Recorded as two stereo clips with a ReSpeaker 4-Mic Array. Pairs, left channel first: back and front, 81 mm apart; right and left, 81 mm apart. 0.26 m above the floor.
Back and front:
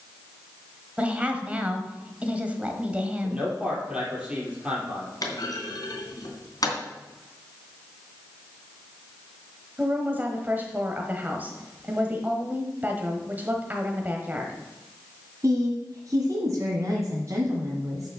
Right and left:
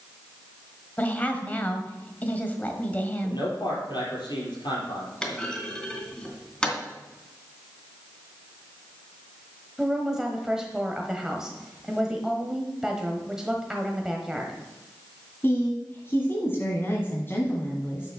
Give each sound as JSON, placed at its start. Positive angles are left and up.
{"t": 1.0, "sound": "a woman speaking", "azimuth_deg": -50, "distance_m": 1.6}
{"t": 3.2, "sound": "a man speaking", "azimuth_deg": -75, "distance_m": 5.5}
{"t": 5.2, "sound": "a clunk", "azimuth_deg": -165, "distance_m": 2.5}
{"t": 9.8, "sound": "a woman speaking", "azimuth_deg": 20, "distance_m": 1.2}
{"t": 15.4, "sound": "a woman speaking", "azimuth_deg": -35, "distance_m": 1.9}